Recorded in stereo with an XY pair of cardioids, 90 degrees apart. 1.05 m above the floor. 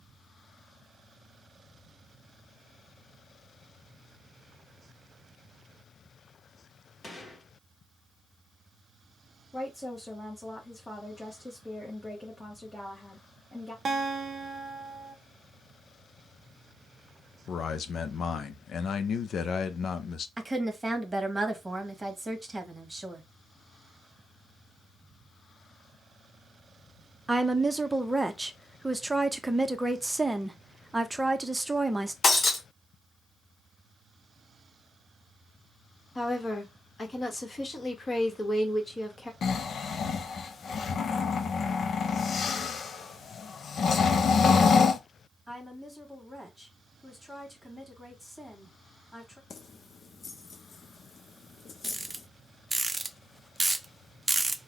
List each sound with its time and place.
7.0 s a gunshot: 35° left, 1.1 m
9.5 s a woman speaking: 5° left, 1.0 m
13.8 s a guitar: 50° right, 0.7 m
17.5 s a man speaking: 60° left, 0.5 m
20.4 s a woman speaking: 25° right, 1.3 m
27.3 s a woman speaking: 20° right, 0.7 m
32.2 s breaking glass: 35° left, 1.2 m
36.1 s a woman speaking: 30° left, 1.3 m
39.4 s snoring: 55° left, 0.5 m
45.5 s a woman speaking: 15° right, 1.8 m
49.5 s keys jangling: 45° left, 0.6 m
51.8 s a rattle: 25° right, 0.5 m